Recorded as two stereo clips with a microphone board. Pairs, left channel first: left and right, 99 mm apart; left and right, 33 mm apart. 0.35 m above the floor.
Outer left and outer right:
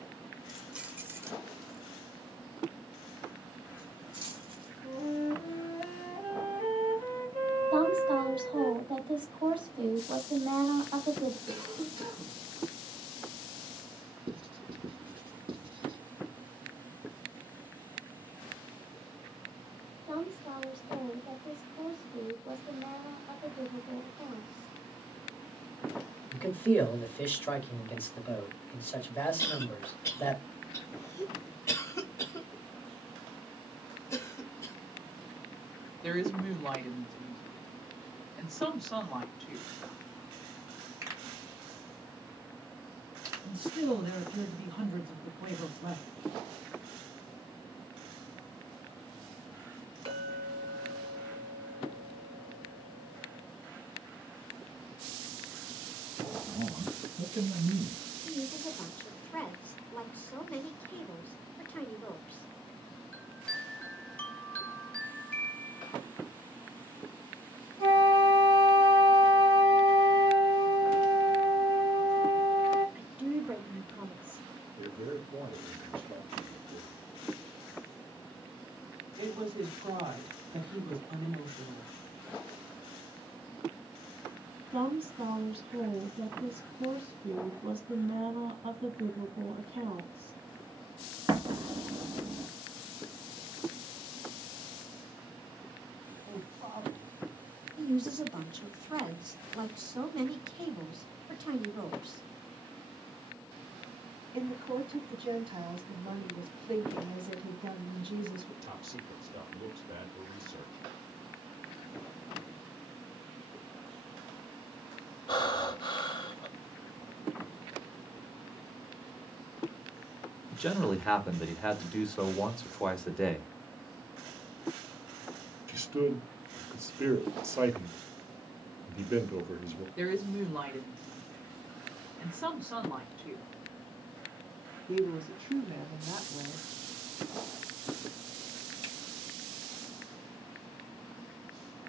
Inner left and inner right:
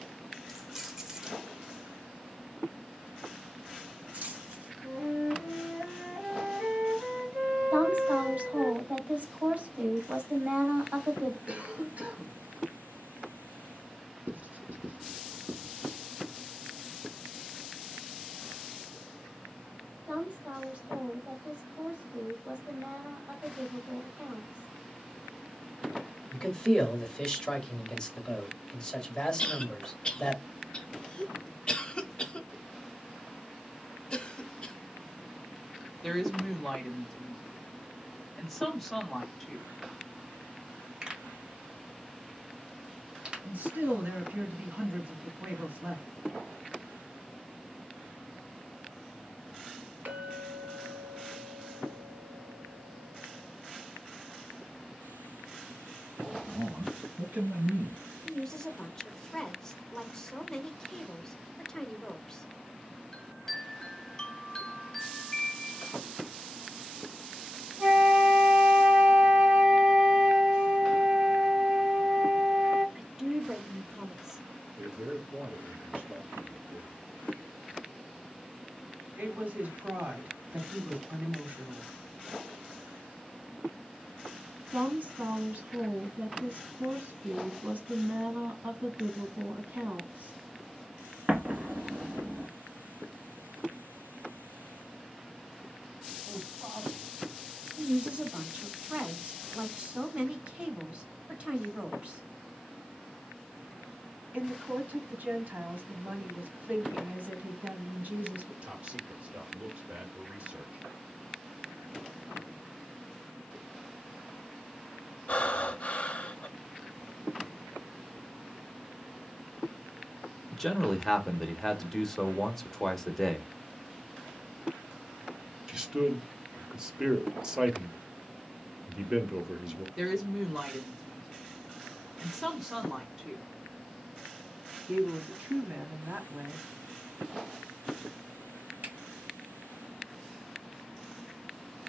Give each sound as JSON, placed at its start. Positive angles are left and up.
{"t": 0.5, "sound": "keys jangling", "side_deg": 0, "distance_m": 0.9}
{"t": 4.8, "sound": "a flute", "side_deg": -65, "distance_m": 3.0}
{"t": 7.7, "sound": "a woman speaking", "side_deg": -55, "distance_m": 2.5}
{"t": 11.5, "sound": "a cough", "side_deg": -50, "distance_m": 3.0}
{"t": 14.3, "sound": "writing", "side_deg": -65, "distance_m": 0.7}
{"t": 20.1, "sound": "a woman speaking", "side_deg": -50, "distance_m": 2.0}
{"t": 26.3, "sound": "a man speaking", "side_deg": 20, "distance_m": 1.3}
{"t": 29.4, "sound": "a cough", "side_deg": 30, "distance_m": 0.9}
{"t": 36.0, "sound": "a woman speaking", "side_deg": 0, "distance_m": 1.2}
{"t": 41.0, "sound": "a pop", "side_deg": -30, "distance_m": 1.7}
{"t": 43.4, "sound": "a man speaking", "side_deg": -65, "distance_m": 3.0}
{"t": 50.0, "sound": "a clink", "side_deg": -70, "distance_m": 2.5}
{"t": 56.2, "sound": "a man speaking", "side_deg": -60, "distance_m": 2.5}
{"t": 58.2, "sound": "a woman speaking", "side_deg": 15, "distance_m": 1.0}
{"t": 63.1, "sound": "a chime", "side_deg": 20, "distance_m": 1.2}
{"t": 67.8, "sound": "a flute", "side_deg": -55, "distance_m": 2.5}
{"t": 73.0, "sound": "a woman speaking", "side_deg": -15, "distance_m": 0.9}
{"t": 74.8, "sound": "a man speaking", "side_deg": -70, "distance_m": 3.0}
{"t": 79.2, "sound": "a woman speaking", "side_deg": -55, "distance_m": 3.0}
{"t": 84.7, "sound": "a woman speaking", "side_deg": -65, "distance_m": 2.5}
{"t": 91.3, "sound": "an explosion", "side_deg": -40, "distance_m": 1.1}
{"t": 96.2, "sound": "a man speaking", "side_deg": -25, "distance_m": 2.5}
{"t": 97.8, "sound": "a woman speaking", "side_deg": -45, "distance_m": 1.7}
{"t": 104.3, "sound": "a woman speaking", "side_deg": -60, "distance_m": 2.5}
{"t": 108.6, "sound": "a man speaking", "side_deg": -55, "distance_m": 3.0}
{"t": 115.3, "sound": "breathing", "side_deg": 50, "distance_m": 0.5}
{"t": 120.5, "sound": "a man speaking", "side_deg": 10, "distance_m": 0.9}
{"t": 125.7, "sound": "a man speaking", "side_deg": -25, "distance_m": 0.8}
{"t": 130.0, "sound": "a woman speaking", "side_deg": -15, "distance_m": 1.1}
{"t": 134.9, "sound": "a woman speaking", "side_deg": -65, "distance_m": 2.0}
{"t": 138.8, "sound": "a finger snap", "side_deg": -70, "distance_m": 3.5}